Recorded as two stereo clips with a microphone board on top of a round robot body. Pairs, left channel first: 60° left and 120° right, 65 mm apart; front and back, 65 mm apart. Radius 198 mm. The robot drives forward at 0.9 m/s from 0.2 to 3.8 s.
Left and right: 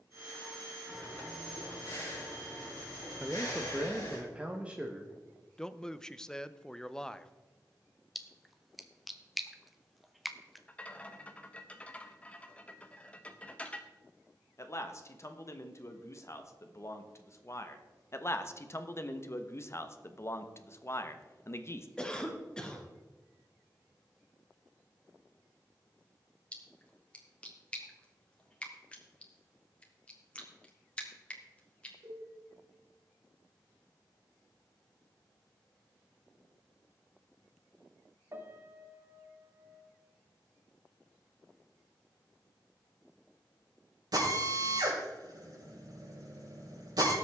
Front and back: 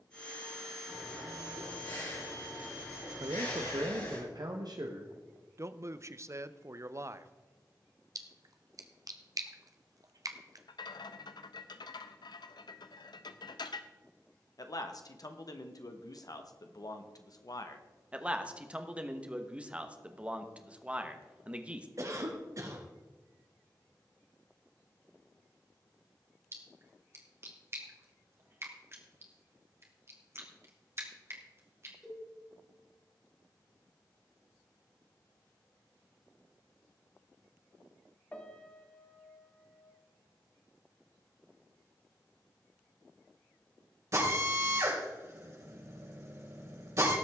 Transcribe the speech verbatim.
I ate the drink and a pound of sugar. Don't move, she said, for your life. At last, he tumbled him into a goose house that belonged to the squire. At last, he tumbled him into a goose house that belonged to the squire, and the geese...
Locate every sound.
0.9 s breathing: 15° left, 5.5 m; by 4.2 s 25° left, 3 m
3.2 s a man speaking: 160° left, 0.8 m; by 5.2 s 165° left, 1.3 m
5.6 s a man speaking: 140° left, 0.8 m
8.2 s a splash: 150° left, 1.1 m
10.7 s a rattle: 10° right, 0.6 m
14.6 s a man speaking: 20° left, 1.5 m
18.1 s a man speaking: 110° left, 1.3 m
22.0 s a cough: 135° left, 2.5 m
26.5 s a splash: 130° left, 2.5 m
32.0 s a cowbell: 90° right, 4 m
38.3 s a piano: 70° right, 1.7 m
44.1 s a drill: 140° right, 5 m